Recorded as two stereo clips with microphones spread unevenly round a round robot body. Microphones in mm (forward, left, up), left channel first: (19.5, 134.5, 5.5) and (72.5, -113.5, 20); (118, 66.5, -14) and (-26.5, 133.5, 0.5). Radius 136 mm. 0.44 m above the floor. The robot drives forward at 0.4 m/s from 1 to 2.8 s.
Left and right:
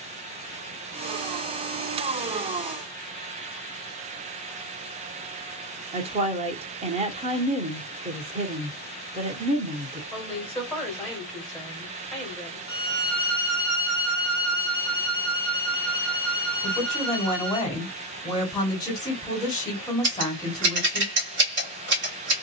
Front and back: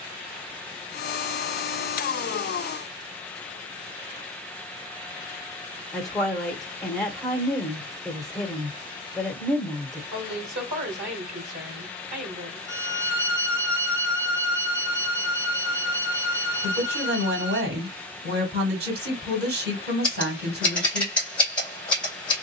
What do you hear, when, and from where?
5.9 s a woman speaking: 100° right, 0.8 m
10.1 s a woman speaking: 170° right, 1.9 m
12.7 s a violin: 155° right, 0.9 m
16.6 s a woman speaking: 175° left, 1.8 m
20.0 s scissors: 105° right, 1.9 m